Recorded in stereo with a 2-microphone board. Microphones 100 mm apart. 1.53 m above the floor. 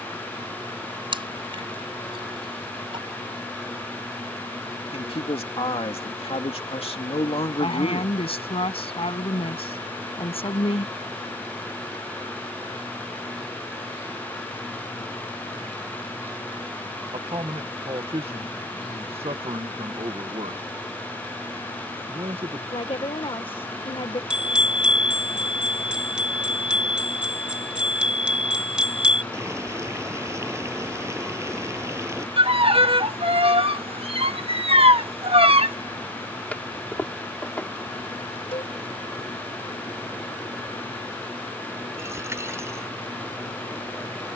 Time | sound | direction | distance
1.1 | chewing | 55° right (ahead or behind) | ?
4.9 | a man speaking | 70° left (ahead or behind) | ?
7.6 | a woman speaking | 70° left (ahead or behind) | ?
17.1 | a man speaking | 65° right (ahead or behind) | ?
22.7 | a woman speaking | 60° left (ahead or behind) | ?
24.3 | a bell | 10° right (ahead or behind) | ?
29.3 | boiling | 30° right (ahead or behind) | ?
32.4 | a violin | 70° right (ahead or behind) | ?
36.5 | a toilet flushing | 15° left (ahead or behind) | ?
38.5 | a cowbell | 70° left (ahead or behind) | ?
42.0 | a dropped coin | 25° right (ahead or behind) | ?